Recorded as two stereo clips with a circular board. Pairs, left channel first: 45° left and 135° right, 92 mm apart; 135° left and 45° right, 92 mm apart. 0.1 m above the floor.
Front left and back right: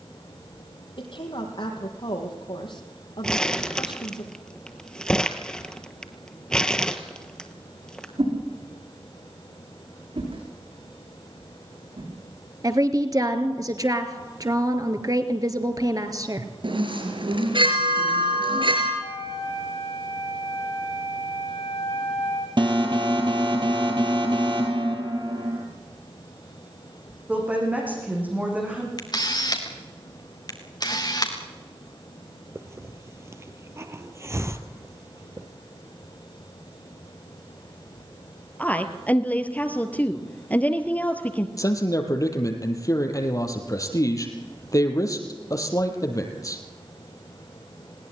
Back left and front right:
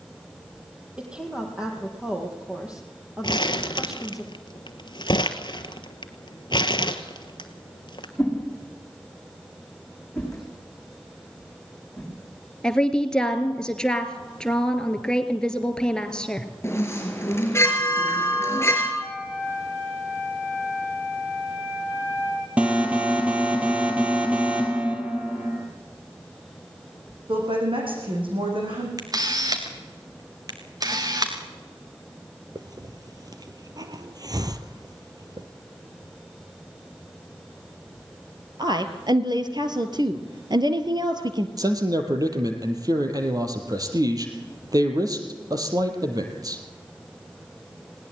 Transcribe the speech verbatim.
It came up apropos, of course, of the questions of Every deed done is a draft drawn on the great invisible paymaster. Built by the Mexicans more than a hundred. Aye, and Blaze Castle too. And anything else we can... Sensing their predicament and fearing any loss of prestige, they risked a slight advance.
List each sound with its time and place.
1.0 s a woman speaking: 35° left, 4 m
3.2 s crumpling: 125° left, 1.2 m
8.2 s a whoosh: 140° right, 8 m
12.6 s a woman speaking: 150° right, 1.7 m
16.6 s a chime: 160° right, 5.5 m
19.0 s a flute: 25° left, 8 m
22.6 s an alarm: 120° right, 2.5 m
27.3 s a woman speaking: 65° right, 6.5 m
29.0 s a camera shutter: straight ahead, 3 m
32.5 s a hiss: 80° right, 1.1 m
38.6 s a woman speaking: 25° right, 1.8 m
41.6 s a man speaking: 5° right, 2.5 m